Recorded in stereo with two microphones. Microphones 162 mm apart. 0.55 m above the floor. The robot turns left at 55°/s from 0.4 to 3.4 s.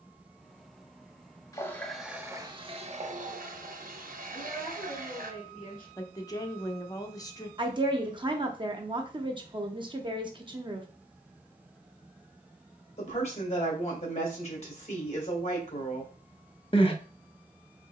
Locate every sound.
1.5 s a running tap: 25° left, 0.6 m; by 5.3 s 80° right, 0.6 m
4.3 s a woman speaking: 50° left (ahead or behind), 1.6 m
6.0 s a woman speaking: 20° left (ahead or behind), 0.6 m
7.6 s a woman speaking: 30° right (ahead or behind), 0.7 m
13.0 s a woman speaking: 45° left (ahead or behind), 1.8 m
16.7 s crying: 35° left (ahead or behind), 0.5 m